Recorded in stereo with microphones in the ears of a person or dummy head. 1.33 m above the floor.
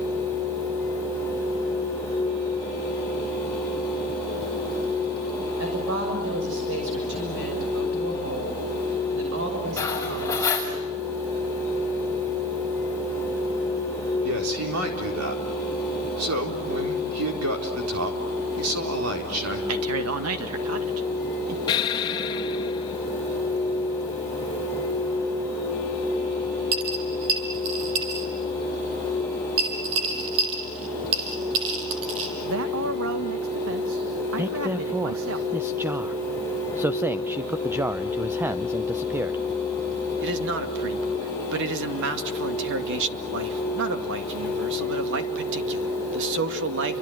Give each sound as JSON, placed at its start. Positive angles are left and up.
{"t": 5.6, "sound": "a woman speaking", "side_deg": -80, "distance_m": 6.5}
{"t": 9.8, "sound": "cutlery clinking", "side_deg": 10, "distance_m": 5.0}
{"t": 14.2, "sound": "a man speaking", "side_deg": -85, "distance_m": 4.0}
{"t": 19.7, "sound": "a man speaking", "side_deg": -70, "distance_m": 1.9}
{"t": 21.7, "sound": "an explosion", "side_deg": 25, "distance_m": 1.5}
{"t": 26.7, "sound": "a dropped coin", "side_deg": -70, "distance_m": 4.0}
{"t": 32.5, "sound": "a man speaking", "side_deg": -70, "distance_m": 1.6}
{"t": 34.4, "sound": "a man speaking", "side_deg": -15, "distance_m": 0.5}
{"t": 40.2, "sound": "a man speaking", "side_deg": -65, "distance_m": 2.0}